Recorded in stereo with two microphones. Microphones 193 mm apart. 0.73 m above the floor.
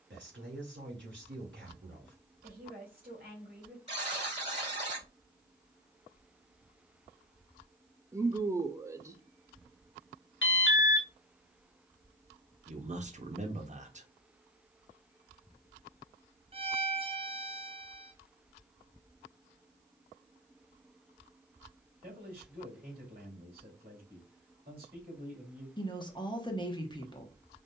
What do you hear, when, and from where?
0.1 s a man speaking: 65° right (ahead or behind), 2.5 m
2.4 s a woman speaking: 55° right (ahead or behind), 2.5 m
3.9 s a buzzer: 35° right (ahead or behind), 3 m
8.1 s a woman speaking: 15° right (ahead or behind), 0.5 m
10.4 s an alarm: 75° left (ahead or behind), 0.9 m
12.7 s a man speaking: 35° right (ahead or behind), 0.8 m
16.5 s a violin: 30° right (ahead or behind), 0.8 m
22.0 s a man speaking: 50° right (ahead or behind), 2.5 m
25.8 s a woman speaking: 25° left (ahead or behind), 0.8 m